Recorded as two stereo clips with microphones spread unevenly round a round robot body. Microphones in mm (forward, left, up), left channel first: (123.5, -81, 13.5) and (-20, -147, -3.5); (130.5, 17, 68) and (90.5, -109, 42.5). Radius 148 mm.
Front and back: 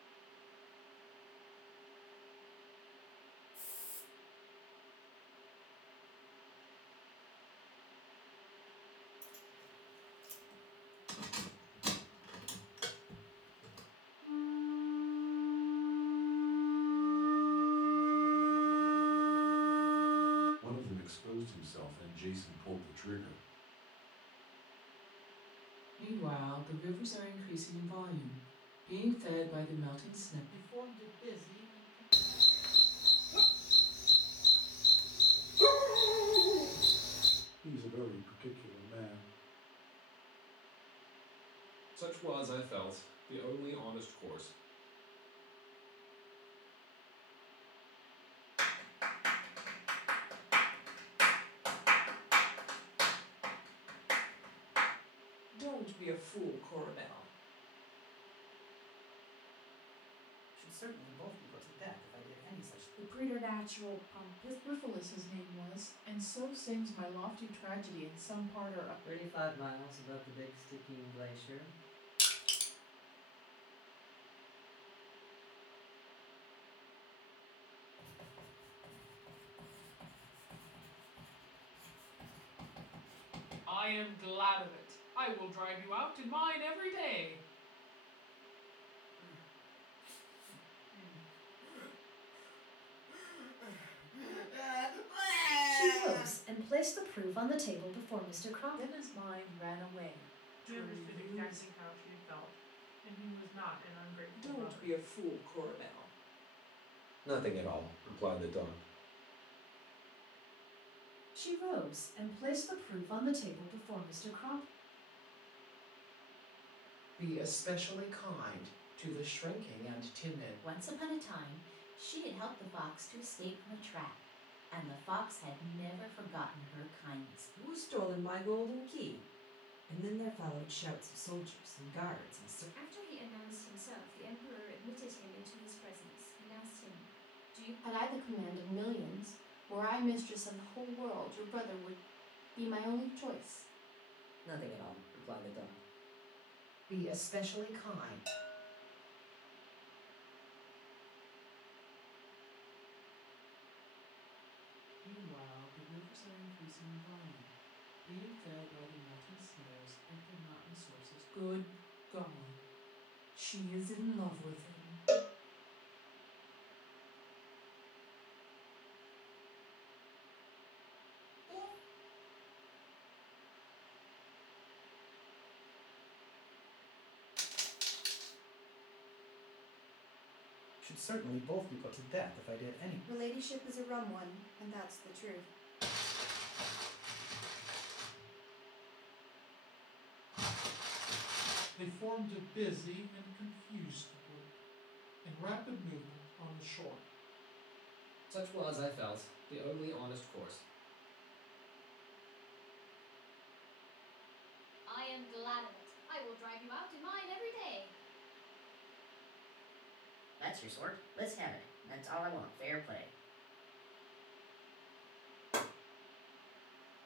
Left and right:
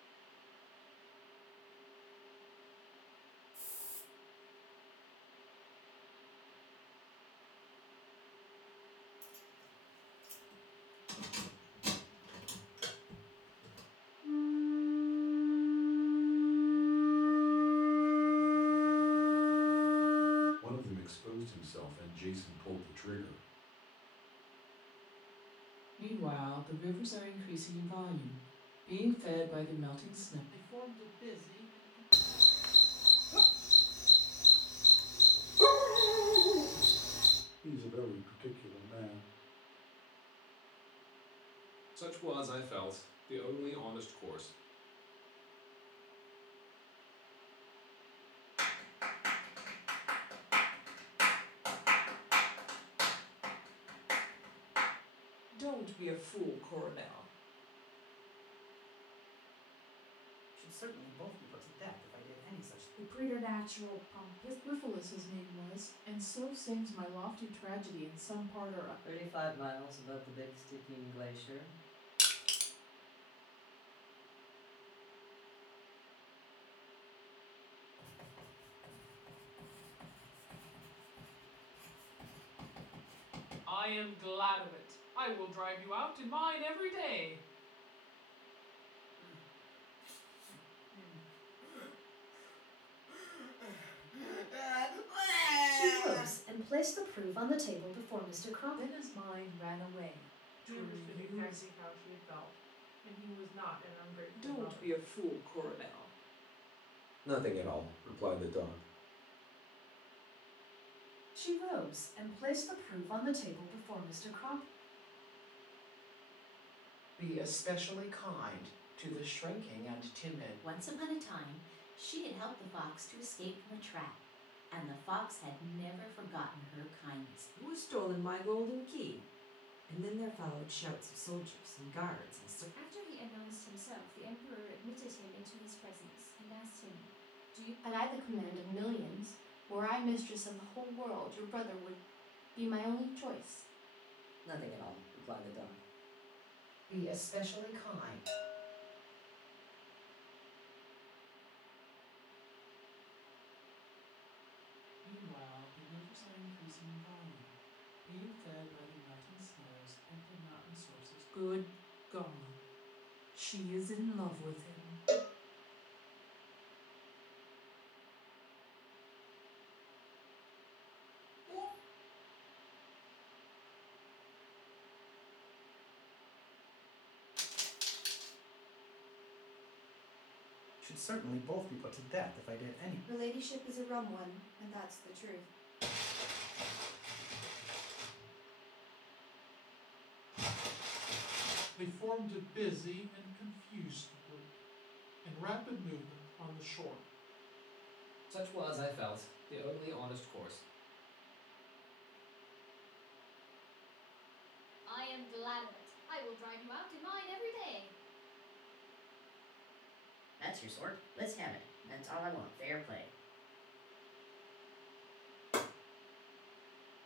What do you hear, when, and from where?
3.5 s a hiss: 10° left, 1.3 m
9.2 s keys jangling: 115° right, 1.6 m
14.2 s a flute: 140° left, 0.9 m
20.6 s a man speaking: 165° left, 1.3 m
26.0 s a woman speaking: 120° left, 1.6 m
30.5 s a man speaking: 5° right, 1.6 m
32.1 s a dog barking: 5° right, 0.6 m
37.6 s a man speaking: 160° left, 0.9 m
42.0 s a man speaking: 160° right, 0.9 m
48.6 s a clap: 140° right, 1.3 m
55.5 s a woman speaking: 55° left, 0.9 m
60.6 s a man speaking: 130° right, 1.5 m
63.0 s a woman speaking: 170° right, 1.6 m
64.6 s a woman speaking: 155° right, 1.7 m
69.0 s a man speaking: 30° left, 1.0 m
72.2 s crushing: 35° right, 0.8 m
78.0 s writing: 150° left, 1.5 m
83.7 s a woman speaking: 155° right, 1.8 m
89.2 s crying: 25° left, 1.0 m
95.7 s a woman speaking: 70° right, 1.2 m
98.8 s a woman speaking: 115° right, 1.7 m
100.7 s a woman speaking: 155° right, 1.4 m
104.3 s a woman speaking: 25° right, 0.8 m
107.2 s a man speaking: 60° right, 1.1 m
111.3 s a woman speaking: 165° left, 1.7 m
117.2 s a woman speaking: 160° left, 1.6 m
120.6 s a woman speaking: 155° right, 1.1 m
127.6 s a woman speaking: 5° right, 1.5 m
132.8 s a woman speaking: 85° right, 1.8 m
137.8 s a woman speaking: 160° left, 1.2 m
144.4 s a man speaking: 100° right, 0.9 m
146.9 s a woman speaking: 160° right, 1.8 m
148.3 s a bell: 115° right, 1.4 m
155.0 s a woman speaking: 150° right, 1.9 m
161.3 s a woman speaking: 35° right, 1.0 m
165.1 s a cowbell: 90° right, 1.1 m
171.5 s a child speaking: 155° left, 0.7 m
177.4 s a pop: 110° right, 1.6 m
180.8 s a man speaking: straight ahead, 1.0 m
183.1 s a woman speaking: 170° right, 1.1 m
185.8 s crumpling: 90° right, 1.0 m
191.8 s a man speaking: 20° right, 1.4 m
198.3 s a man speaking: 170° right, 1.1 m
204.9 s a woman speaking: 115° left, 1.0 m
210.4 s a man speaking: 165° right, 1.7 m
215.5 s chopping: 130° left, 0.7 m